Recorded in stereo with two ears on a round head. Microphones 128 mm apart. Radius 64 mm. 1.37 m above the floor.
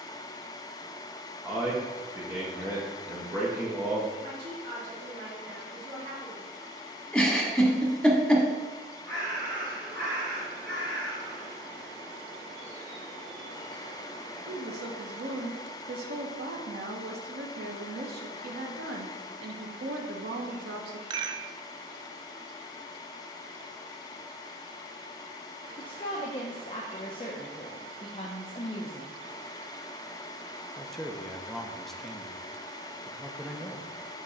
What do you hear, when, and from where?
1.4 s a man speaking: 10° right (ahead or behind), 1.2 m
4.2 s a woman speaking: 50° right (ahead or behind), 2.5 m
7.1 s a giggle: 5° left (ahead or behind), 1.0 m
9.1 s a bird: 5° left (ahead or behind), 2 m
14.5 s a woman speaking: 75° right (ahead or behind), 1.1 m
21.1 s a rattle: 30° right (ahead or behind), 0.5 m
25.8 s a woman speaking: 35° left (ahead or behind), 0.7 m
30.8 s a man speaking: centre (ahead or behind), 0.6 m